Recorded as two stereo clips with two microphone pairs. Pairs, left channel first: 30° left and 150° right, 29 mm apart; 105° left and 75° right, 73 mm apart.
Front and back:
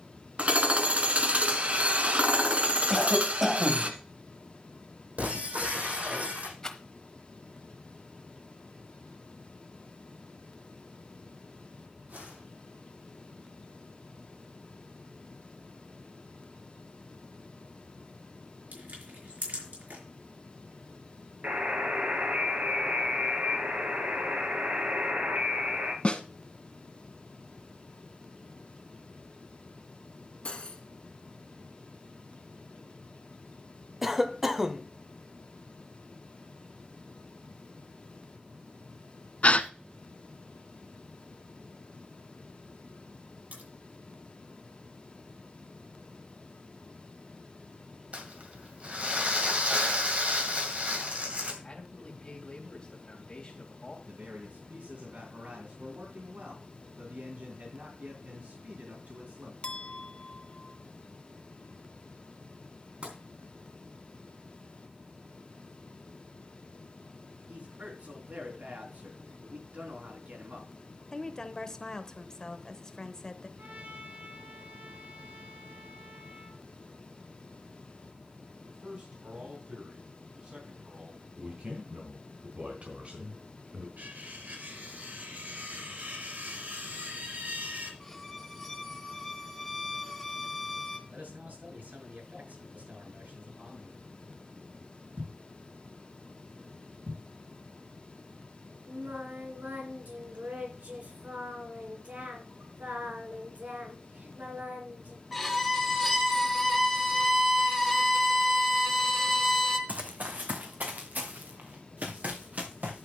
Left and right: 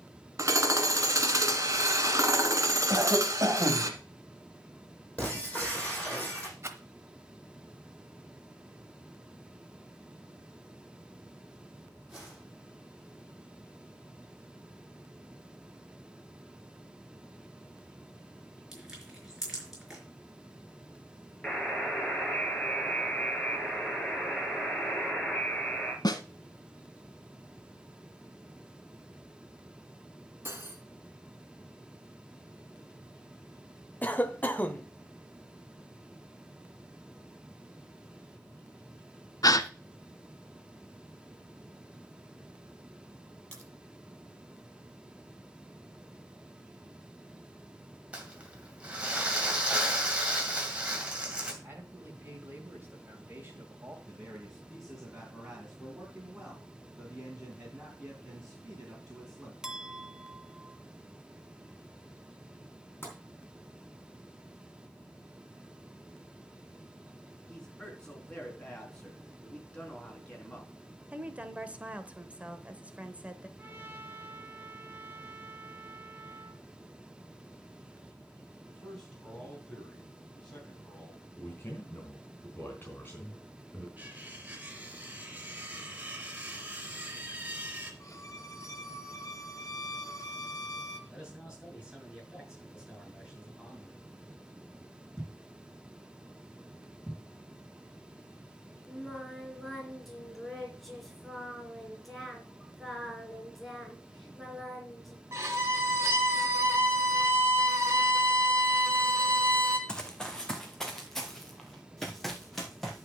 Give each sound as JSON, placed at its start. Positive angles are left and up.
{"t": 0.4, "sound": "hammering", "azimuth_deg": -110, "distance_m": 1.1}
{"t": 2.9, "sound": "a cough", "azimuth_deg": -70, "distance_m": 2.0}
{"t": 5.2, "sound": "breaking glass", "azimuth_deg": 180, "distance_m": 5.0}
{"t": 6.6, "sound": "a rattle", "azimuth_deg": -30, "distance_m": 1.0}
{"t": 12.1, "sound": "a whoosh", "azimuth_deg": -155, "distance_m": 5.0}
{"t": 18.7, "sound": "crushing", "azimuth_deg": -155, "distance_m": 4.5}
{"t": 21.4, "sound": "a buzzer", "azimuth_deg": -175, "distance_m": 3.0}
{"t": 26.0, "sound": "a snare drum", "azimuth_deg": 80, "distance_m": 0.9}
{"t": 30.4, "sound": "cutlery clinking", "azimuth_deg": -20, "distance_m": 2.0}
{"t": 34.0, "sound": "a cough", "azimuth_deg": 140, "distance_m": 0.9}
{"t": 39.4, "sound": "a gasp", "azimuth_deg": 70, "distance_m": 0.6}
{"t": 43.5, "sound": "a crack", "azimuth_deg": 180, "distance_m": 6.0}
{"t": 48.1, "sound": "crumpling", "azimuth_deg": -140, "distance_m": 2.0}
{"t": 51.6, "sound": "a man speaking", "azimuth_deg": -30, "distance_m": 2.5}
{"t": 54.1, "sound": "a man speaking", "azimuth_deg": -155, "distance_m": 3.0}
{"t": 59.6, "sound": "a clink", "azimuth_deg": 0, "distance_m": 0.9}
{"t": 63.0, "sound": "tapping", "azimuth_deg": 165, "distance_m": 4.0}
{"t": 67.5, "sound": "a man speaking", "azimuth_deg": -175, "distance_m": 4.0}
{"t": 71.1, "sound": "a woman speaking", "azimuth_deg": -20, "distance_m": 1.0}
{"t": 73.6, "sound": "a trumpet", "azimuth_deg": -135, "distance_m": 3.5}
{"t": 78.7, "sound": "a man speaking", "azimuth_deg": -170, "distance_m": 2.5}
{"t": 81.4, "sound": "a man speaking", "azimuth_deg": 165, "distance_m": 3.5}
{"t": 84.0, "sound": "cutlery clinking", "azimuth_deg": -140, "distance_m": 3.5}
{"t": 88.0, "sound": "a violin", "azimuth_deg": 110, "distance_m": 1.1}
{"t": 91.1, "sound": "a man speaking", "azimuth_deg": -155, "distance_m": 6.0}
{"t": 95.2, "sound": "a thud", "azimuth_deg": -170, "distance_m": 4.5}
{"t": 98.9, "sound": "singing", "azimuth_deg": -165, "distance_m": 2.5}
{"t": 105.3, "sound": "a violin", "azimuth_deg": -55, "distance_m": 1.6}
{"t": 109.9, "sound": "running footsteps", "azimuth_deg": -175, "distance_m": 1.0}